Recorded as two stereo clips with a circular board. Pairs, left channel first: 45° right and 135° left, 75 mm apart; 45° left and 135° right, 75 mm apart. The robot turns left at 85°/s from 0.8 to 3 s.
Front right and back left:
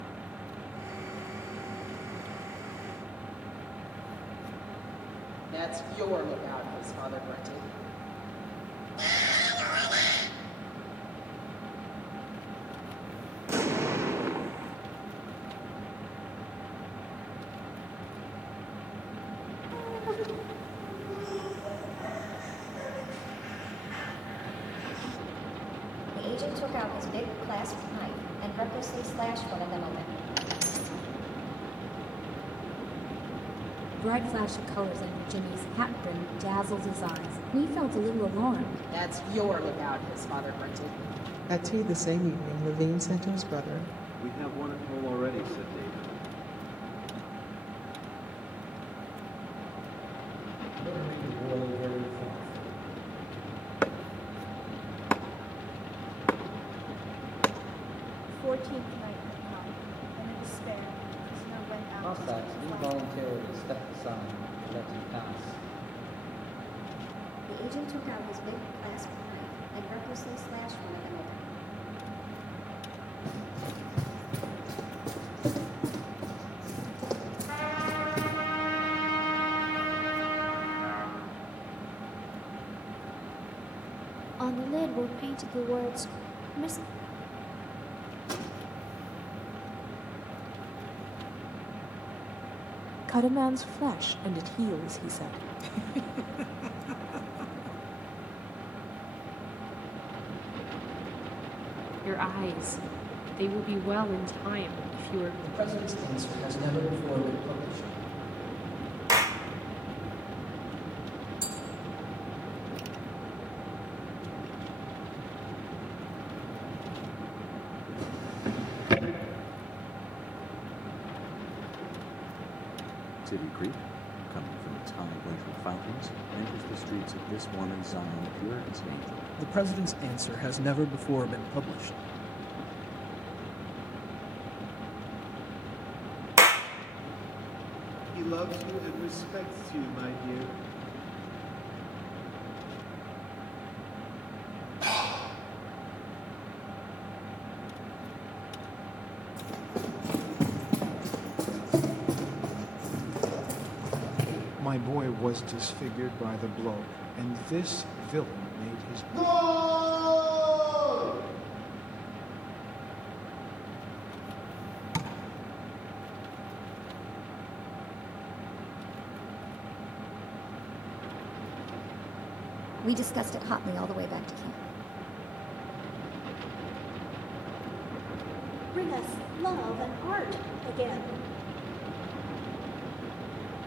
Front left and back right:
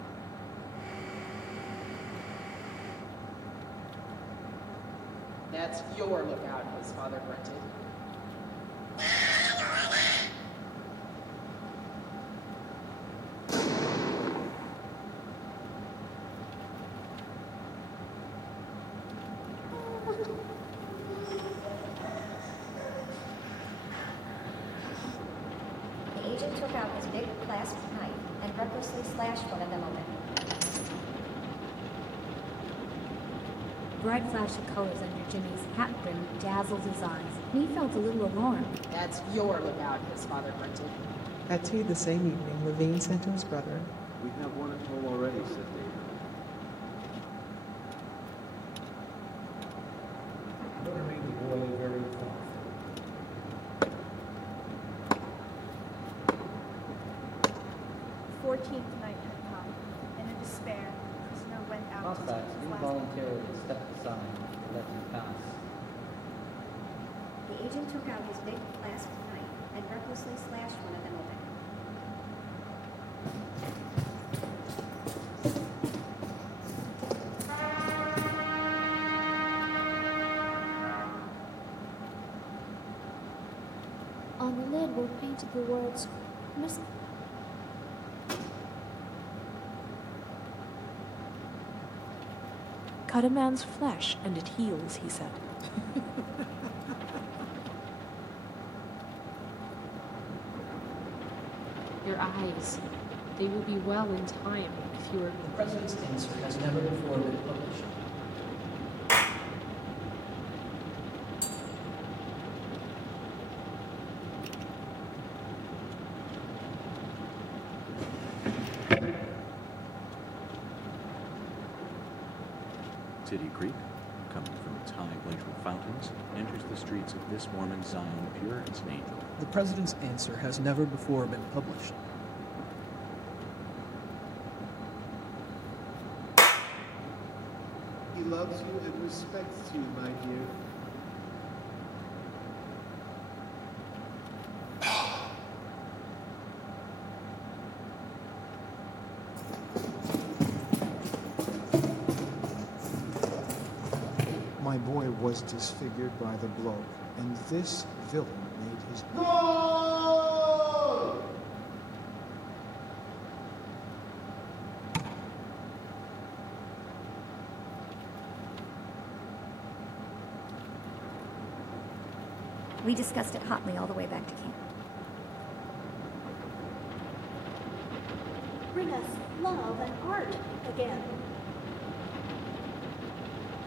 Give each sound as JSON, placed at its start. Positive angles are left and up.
{"t": 5.5, "sound": "a woman speaking", "azimuth_deg": 120, "distance_m": 5.0}
{"t": 9.0, "sound": "a shout", "azimuth_deg": 170, "distance_m": 1.7}
{"t": 13.4, "sound": "an explosion", "azimuth_deg": 80, "distance_m": 0.7}
{"t": 19.7, "sound": "laughter", "azimuth_deg": 50, "distance_m": 1.4}
{"t": 26.1, "sound": "a woman speaking", "azimuth_deg": 110, "distance_m": 7.0}
{"t": 30.4, "sound": "a dropped coin", "azimuth_deg": 95, "distance_m": 2.5}
{"t": 33.9, "sound": "a woman speaking", "azimuth_deg": 115, "distance_m": 2.0}
{"t": 38.9, "sound": "a woman speaking", "azimuth_deg": 90, "distance_m": 2.5}
{"t": 41.5, "sound": "a woman speaking", "azimuth_deg": 100, "distance_m": 1.2}
{"t": 44.2, "sound": "a man speaking", "azimuth_deg": 90, "distance_m": 3.0}
{"t": 50.8, "sound": "a man speaking", "azimuth_deg": 160, "distance_m": 8.0}
{"t": 53.8, "sound": "chopping", "azimuth_deg": 25, "distance_m": 0.7}
{"t": 58.3, "sound": "a woman speaking", "azimuth_deg": 135, "distance_m": 1.8}
{"t": 62.0, "sound": "a man speaking", "azimuth_deg": 160, "distance_m": 2.0}
{"t": 67.5, "sound": "a woman speaking", "azimuth_deg": 165, "distance_m": 4.5}
{"t": 73.2, "sound": "running footsteps", "azimuth_deg": 160, "distance_m": 3.5}
{"t": 77.5, "sound": "a trumpet", "azimuth_deg": 90, "distance_m": 9.5}
{"t": 84.4, "sound": "a woman speaking", "azimuth_deg": 40, "distance_m": 1.2}
{"t": 88.3, "sound": "a pop", "azimuth_deg": 120, "distance_m": 3.5}
{"t": 93.1, "sound": "a woman speaking", "azimuth_deg": 135, "distance_m": 0.6}
{"t": 95.6, "sound": "a giggle", "azimuth_deg": 50, "distance_m": 2.5}
{"t": 102.0, "sound": "a woman speaking", "azimuth_deg": 75, "distance_m": 1.2}
{"t": 105.4, "sound": "a man speaking", "azimuth_deg": 145, "distance_m": 8.5}
{"t": 109.1, "sound": "a clap", "azimuth_deg": 100, "distance_m": 1.2}
{"t": 111.4, "sound": "tapping", "azimuth_deg": 155, "distance_m": 4.5}
{"t": 118.0, "sound": "a drawer", "azimuth_deg": 150, "distance_m": 2.5}
{"t": 123.3, "sound": "a man speaking", "azimuth_deg": -35, "distance_m": 0.5}
{"t": 129.4, "sound": "a man speaking", "azimuth_deg": -95, "distance_m": 0.6}
{"t": 136.4, "sound": "a clap", "azimuth_deg": 90, "distance_m": 1.1}
{"t": 138.1, "sound": "a man speaking", "azimuth_deg": 80, "distance_m": 3.0}
{"t": 144.8, "sound": "breathing", "azimuth_deg": 135, "distance_m": 6.0}
{"t": 149.4, "sound": "running footsteps", "azimuth_deg": 60, "distance_m": 3.5}
{"t": 154.6, "sound": "a man speaking", "azimuth_deg": 65, "distance_m": 0.8}
{"t": 159.1, "sound": "a shout", "azimuth_deg": 170, "distance_m": 7.5}
{"t": 164.9, "sound": "tapping", "azimuth_deg": 170, "distance_m": 2.5}
{"t": 172.8, "sound": "a woman speaking", "azimuth_deg": 105, "distance_m": 0.7}
{"t": 178.7, "sound": "a woman speaking", "azimuth_deg": 115, "distance_m": 5.0}